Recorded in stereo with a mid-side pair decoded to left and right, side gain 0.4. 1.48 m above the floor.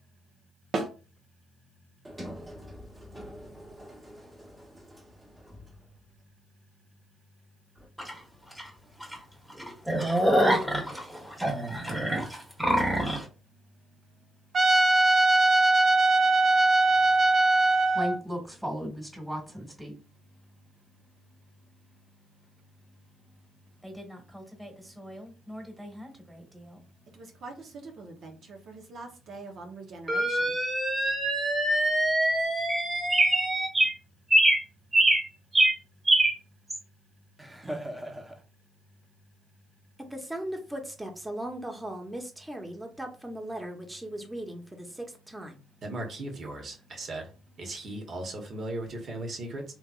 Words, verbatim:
Blank looks followed Mister Watson's state. They did not cultivate the soil, nor did they hunt a great deal. It was quite a suitable adventure for his last day of unregeneration. At the sound of footsteps along the hall, Miss Terry looked up from the letter which she was reading for the sixth time. That Marquis of yours, I said, is he also familiar with your family secrets?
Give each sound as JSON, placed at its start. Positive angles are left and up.
{"t": 0.7, "sound": "a snare drum", "azimuth_deg": -60, "distance_m": 0.9}
{"t": 2.0, "sound": "a sliding door", "azimuth_deg": -20, "distance_m": 1.4}
{"t": 8.0, "sound": "chewing", "azimuth_deg": 0, "distance_m": 1.2}
{"t": 14.5, "sound": "a trumpet", "azimuth_deg": -45, "distance_m": 0.7}
{"t": 17.9, "sound": "a woman speaking", "azimuth_deg": -10, "distance_m": 1.7}
{"t": 23.8, "sound": "a woman speaking", "azimuth_deg": -10, "distance_m": 1.6}
{"t": 27.1, "sound": "a woman speaking", "azimuth_deg": -60, "distance_m": 1.0}
{"t": 30.1, "sound": "an alarm", "azimuth_deg": -20, "distance_m": 1.4}
{"t": 32.7, "sound": "a bird", "azimuth_deg": -25, "distance_m": 1.0}
{"t": 37.4, "sound": "laughter", "azimuth_deg": -15, "distance_m": 1.0}
{"t": 40.0, "sound": "a woman speaking", "azimuth_deg": -10, "distance_m": 1.1}
{"t": 45.8, "sound": "a man speaking", "azimuth_deg": -50, "distance_m": 1.3}